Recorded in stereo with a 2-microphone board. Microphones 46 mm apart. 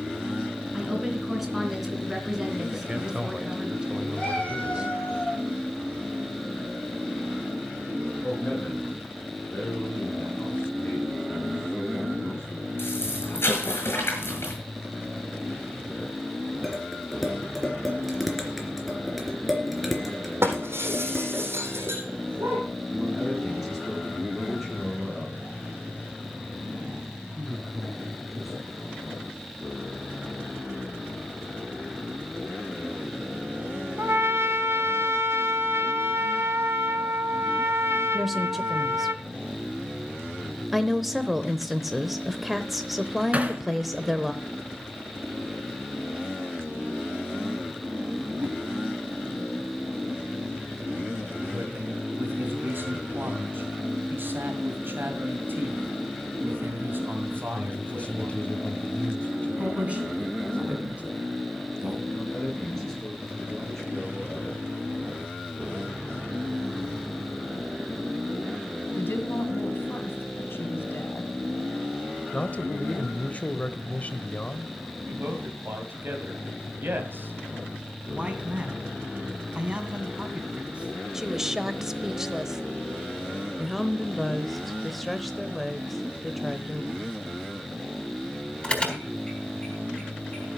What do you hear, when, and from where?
0.7 s a woman speaking: 5° right (ahead or behind), 3.5 m
2.7 s a man speaking: 20° right (ahead or behind), 1.6 m
4.2 s a cat meowing: 35° left (ahead or behind), 4 m
8.2 s a man speaking: 35° left (ahead or behind), 3.5 m
12.8 s an explosion: 65° left (ahead or behind), 6 m
16.6 s dishes clattering: centre (ahead or behind), 3 m
20.4 s breaking glass: 65° right (ahead or behind), 3.5 m
22.9 s a man speaking: centre (ahead or behind), 3 m
27.4 s a man speaking: centre (ahead or behind), 6.5 m
34.0 s a trumpet: 70° right (ahead or behind), 1.0 m
38.1 s a woman speaking: 5° right (ahead or behind), 0.8 m
43.3 s hammering: 35° right (ahead or behind), 1.9 m
48.4 s a whoosh: 45° right (ahead or behind), 2.5 m
51.5 s a man speaking: 55° right (ahead or behind), 2.5 m
57.3 s a man speaking: 30° left (ahead or behind), 2.5 m
59.6 s a woman speaking: 30° right (ahead or behind), 3.5 m
62.1 s a man speaking: 15° left (ahead or behind), 6.5 m
69.0 s a woman speaking: 60° left (ahead or behind), 2 m
72.3 s a man speaking: 35° left (ahead or behind), 1.0 m
75.0 s a man speaking: 55° right (ahead or behind), 2.5 m
78.1 s a man speaking: 30° right (ahead or behind), 2.5 m
81.1 s a woman speaking: 10° right (ahead or behind), 1.0 m
83.6 s a woman speaking: 5° left (ahead or behind), 0.9 m
88.6 s an alarm: 20° left (ahead or behind), 4 m